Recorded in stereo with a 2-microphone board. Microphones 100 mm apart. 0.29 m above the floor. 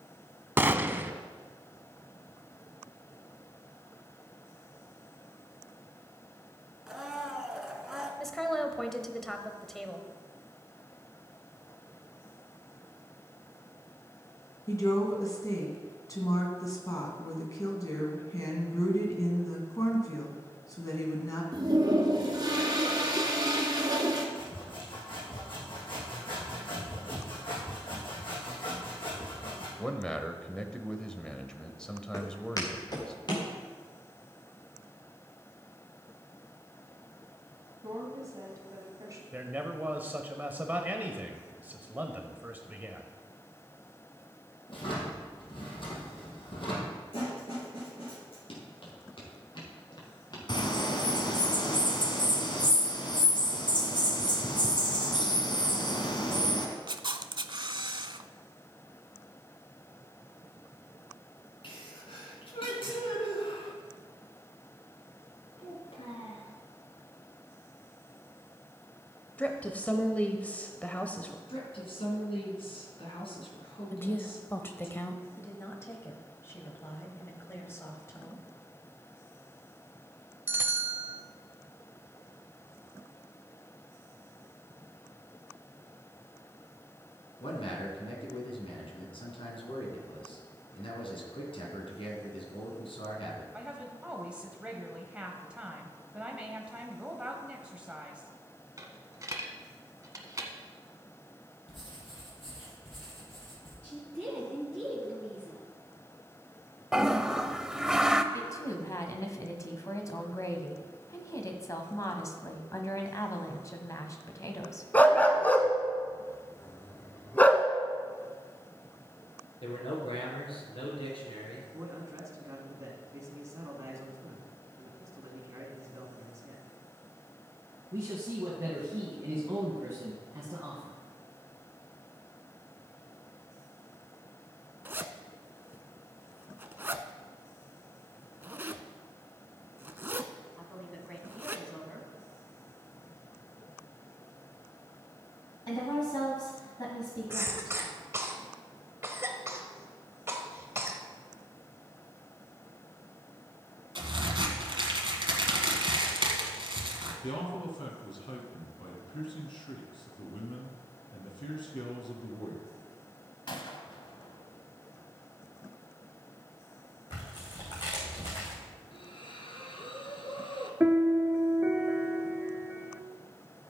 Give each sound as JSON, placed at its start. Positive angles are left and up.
{"t": 0.6, "sound": "a gunshot", "side_deg": -20, "distance_m": 0.5}
{"t": 6.9, "sound": "a blender", "side_deg": -5, "distance_m": 1.5}
{"t": 8.2, "sound": "a woman speaking", "side_deg": 5, "distance_m": 1.0}
{"t": 14.7, "sound": "a woman speaking", "side_deg": 35, "distance_m": 2.5}
{"t": 21.5, "sound": "a toilet flushing", "side_deg": -45, "distance_m": 1.9}
{"t": 24.4, "sound": "sawing", "side_deg": 60, "distance_m": 4.5}
{"t": 29.8, "sound": "a man speaking", "side_deg": 10, "distance_m": 0.9}
{"t": 32.1, "sound": "footsteps", "side_deg": 30, "distance_m": 2.5}
{"t": 37.8, "sound": "a woman speaking", "side_deg": -35, "distance_m": 2.5}
{"t": 39.3, "sound": "a man speaking", "side_deg": -20, "distance_m": 1.0}
{"t": 44.7, "sound": "a drawer", "side_deg": 60, "distance_m": 4.0}
{"t": 47.1, "sound": "a snare drum", "side_deg": 75, "distance_m": 6.0}
{"t": 48.5, "sound": "running footsteps", "side_deg": 70, "distance_m": 5.0}
{"t": 50.5, "sound": "a bird", "side_deg": 50, "distance_m": 1.5}
{"t": 56.9, "sound": "a camera shutter", "side_deg": -55, "distance_m": 0.6}
{"t": 61.6, "sound": "a sneeze", "side_deg": 60, "distance_m": 4.0}
{"t": 65.6, "sound": "a child speaking", "side_deg": 65, "distance_m": 3.0}
{"t": 69.4, "sound": "a woman speaking", "side_deg": 15, "distance_m": 0.9}
{"t": 71.5, "sound": "a woman speaking", "side_deg": 70, "distance_m": 3.5}
{"t": 73.9, "sound": "a woman speaking", "side_deg": 25, "distance_m": 1.0}
{"t": 75.4, "sound": "a woman speaking", "side_deg": 25, "distance_m": 1.6}
{"t": 80.5, "sound": "a bell", "side_deg": -20, "distance_m": 0.7}
{"t": 87.4, "sound": "a man speaking", "side_deg": 65, "distance_m": 3.0}
{"t": 93.5, "sound": "a woman speaking", "side_deg": -10, "distance_m": 1.5}
{"t": 98.8, "sound": "a dropped coin", "side_deg": -35, "distance_m": 1.3}
{"t": 101.7, "sound": "writing", "side_deg": 70, "distance_m": 6.0}
{"t": 103.8, "sound": "a woman speaking", "side_deg": 5, "distance_m": 5.0}
{"t": 106.9, "sound": "a toilet flushing", "side_deg": -5, "distance_m": 0.6}
{"t": 108.3, "sound": "a woman speaking", "side_deg": 35, "distance_m": 1.4}
{"t": 114.9, "sound": "a dog barking", "side_deg": 15, "distance_m": 1.2}
{"t": 119.6, "sound": "a man speaking", "side_deg": 65, "distance_m": 4.0}
{"t": 121.7, "sound": "a man speaking", "side_deg": -30, "distance_m": 3.0}
{"t": 127.9, "sound": "a man speaking", "side_deg": -30, "distance_m": 2.5}
{"t": 134.8, "sound": "a zipper", "side_deg": -20, "distance_m": 0.7}
{"t": 140.6, "sound": "a woman speaking", "side_deg": 10, "distance_m": 2.5}
{"t": 145.7, "sound": "a woman speaking", "side_deg": 50, "distance_m": 2.0}
{"t": 147.3, "sound": "a cough", "side_deg": -25, "distance_m": 1.5}
{"t": 153.9, "sound": "a crack", "side_deg": -60, "distance_m": 2.0}
{"t": 157.2, "sound": "a man speaking", "side_deg": 55, "distance_m": 2.5}
{"t": 163.5, "sound": "a gunshot", "side_deg": 55, "distance_m": 1.0}
{"t": 167.1, "sound": "tearing paper", "side_deg": 50, "distance_m": 6.0}
{"t": 168.9, "sound": "a splash", "side_deg": 60, "distance_m": 1.5}
{"t": 170.8, "sound": "a piano", "side_deg": -20, "distance_m": 0.7}